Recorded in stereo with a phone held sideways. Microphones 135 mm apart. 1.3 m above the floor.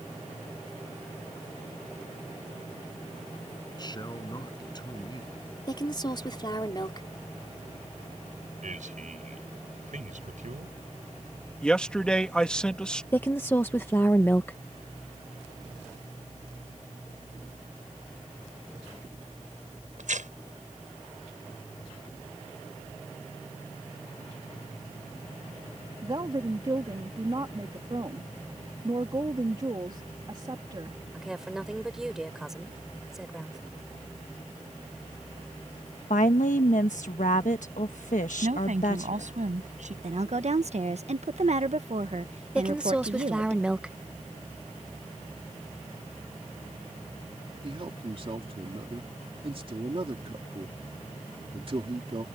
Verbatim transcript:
Shall not Tony. Making the sauce with flour and milk. Is he things peculiar? Yesterday I sent a... Thicken the sauce with flour and milk. Velvet and gilding do not make a throne, nor gold and jewels a scepter. I care for nothing but you, dear cousin, said Ralph. Finely minced rabbit or fish no, are thank better. You. I'll swim. Then I'll go downstairs and put the matter before her. Thicken the sauce with flour and milk. He helped himself to another and still another cupful, until he felt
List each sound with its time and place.
3.7 s a man speaking: 35° left (ahead or behind)
5.7 s a woman speaking: 35° left (ahead or behind)
8.6 s a man speaking: 85° right
11.6 s a man speaking: 5° left (ahead or behind)
13.1 s a woman speaking: 15° left (ahead or behind)
20.0 s tearing paper: 85° right
26.0 s a woman speaking: 35° right (ahead or behind)
31.1 s a woman speaking: 5° right (ahead or behind)
36.1 s a woman speaking: 80° left
38.4 s a woman speaking: 70° right (ahead or behind)
40.0 s a woman speaking: 60° right (ahead or behind)
42.5 s a woman speaking: 10° right (ahead or behind)
47.6 s a man speaking: 45° right (ahead or behind)